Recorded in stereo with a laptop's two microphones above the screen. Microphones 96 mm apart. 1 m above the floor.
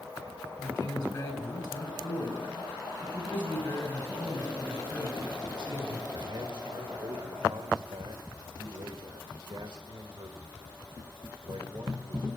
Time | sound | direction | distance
0.6 | a man speaking | 50° left (ahead or behind) | 8 m
6.1 | a man speaking | 55° right (ahead or behind) | 1.4 m